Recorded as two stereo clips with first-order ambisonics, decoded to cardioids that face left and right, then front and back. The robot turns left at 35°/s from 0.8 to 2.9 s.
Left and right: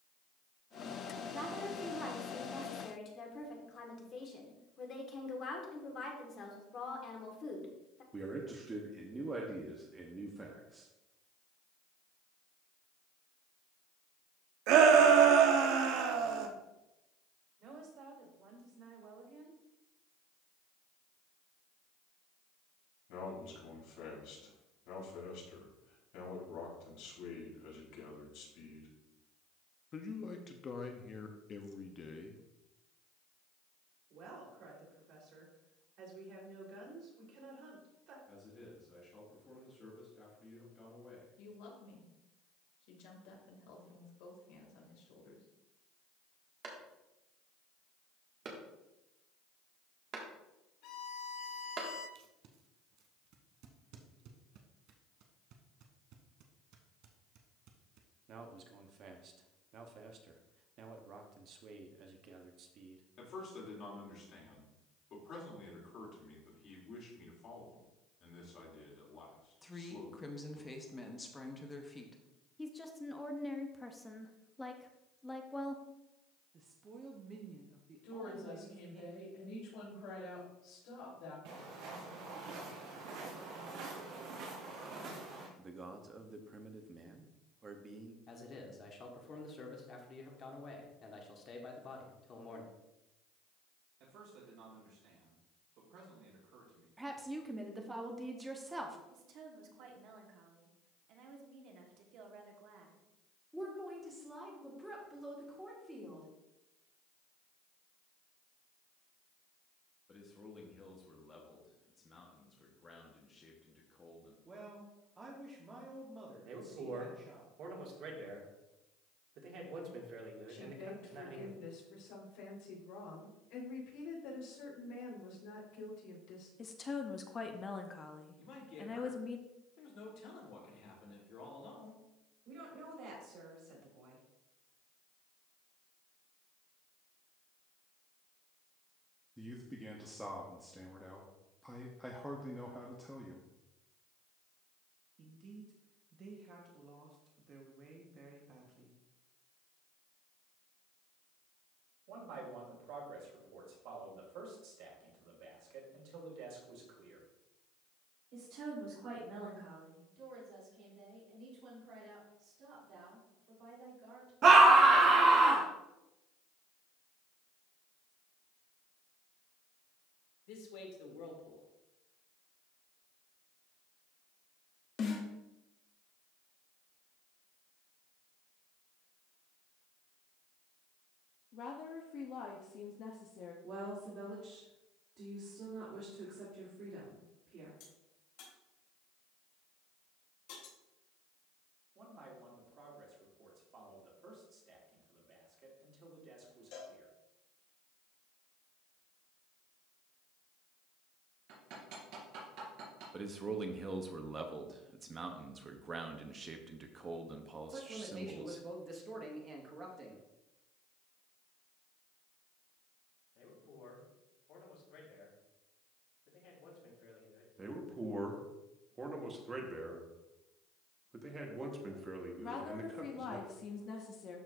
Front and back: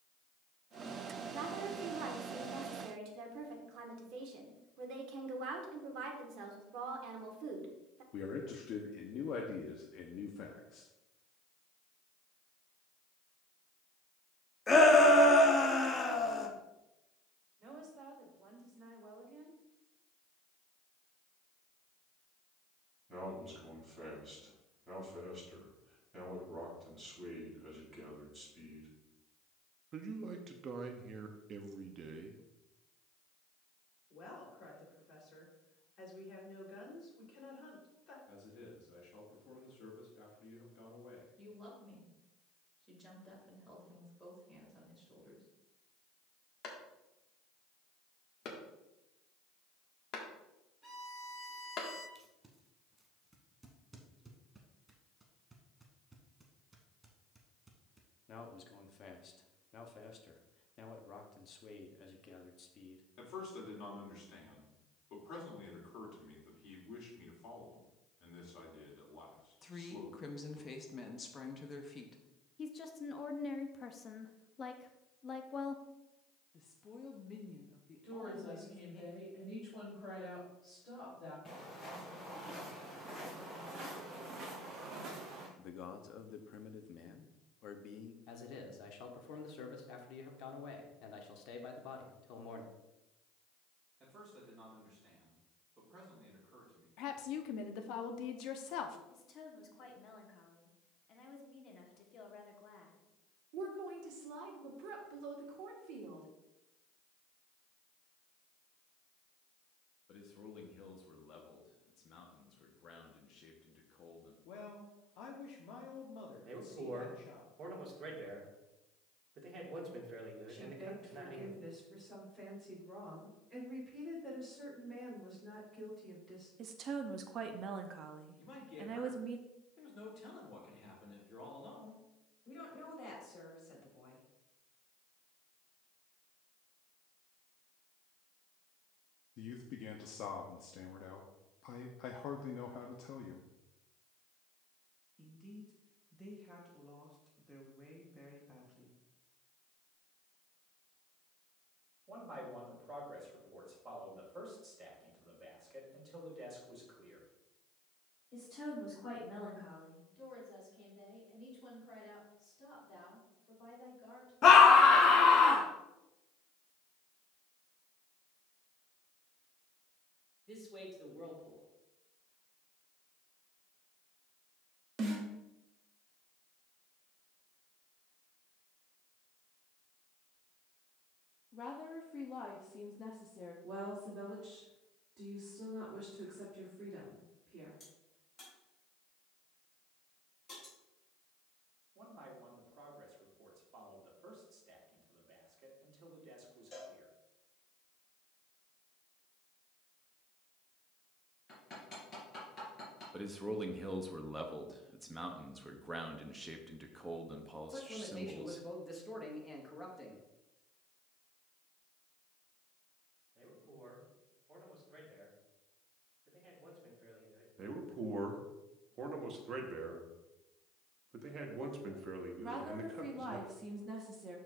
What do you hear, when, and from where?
1.3 s a woman speaking: 155° right, 1.5 m; by 8.0 s 150° left, 1.5 m
8.1 s a man speaking: 25° right, 0.8 m
14.7 s a shout: 75° right, 0.9 m
17.6 s a woman speaking: 130° right, 2.5 m
23.1 s a man speaking: 100° left, 4 m
29.9 s a man speaking: 140° left, 0.6 m
34.1 s a woman speaking: 55° right, 3 m
38.3 s a man speaking: 25° left, 2 m
41.4 s a woman speaking: 95° left, 2 m
46.6 s a clap: 40° right, 1.6 m
50.8 s a violin: 95° left, 4 m
52.1 s tape being pulled: 105° right, 1.0 m
58.3 s a man speaking: 50° right, 0.8 m
63.2 s a man speaking: 40° left, 2.5 m
69.6 s a woman speaking: 30° left, 0.8 m
72.6 s a woman speaking: 15° left, 0.6 m
76.5 s a woman speaking: 45° right, 0.7 m
78.0 s a woman speaking: 65° left, 3 m
81.5 s footsteps: 80° right, 3.5 m; by 85.5 s 140° right, 2 m
85.6 s a man speaking: 25° right, 0.7 m
88.3 s a man speaking: 30° left, 1.3 m
94.0 s a man speaking: 110° right, 2.5 m
97.0 s a woman speaking: 10° right, 0.9 m
99.1 s a woman speaking: 55° right, 1.3 m
103.5 s a woman speaking: straight behind, 1.6 m
110.1 s a man speaking: 25° left, 1.0 m
114.5 s a man speaking: 20° right, 1.0 m
116.5 s a man speaking: 125° right, 1.8 m
120.5 s a woman speaking: 95° left, 3.5 m
126.6 s a woman speaking: 150° left, 0.6 m
128.4 s a man speaking: 55° left, 2.5 m
132.4 s a woman speaking: 55° right, 4 m
139.4 s a man speaking: straight ahead, 0.7 m
145.2 s a man speaking: 100° right, 1.0 m
152.1 s a man speaking: 110° right, 3 m
158.3 s a woman speaking: 65° right, 3 m
160.2 s a woman speaking: 50° right, 3 m
164.4 s a scream: 45° right, 0.7 m
170.5 s a man speaking: 95° left, 1.7 m
175.0 s a snare drum: 135° left, 1.4 m
181.5 s a woman speaking: 55° left, 0.7 m
183.6 s a woman speaking: 130° right, 2.5 m
187.8 s a crack: 75° left, 4 m
191.9 s a man speaking: 145° right, 2 m
196.7 s a cowbell: 70° left, 2.5 m
201.5 s hammering: 70° right, 3.5 m
203.1 s a man speaking: 110° right, 0.6 m
207.7 s a man speaking: 85° right, 1.2 m
213.3 s a man speaking: 110° left, 3.5 m
217.6 s a man speaking: 150° right, 1.0 m
222.4 s a woman speaking: 130° left, 1.1 m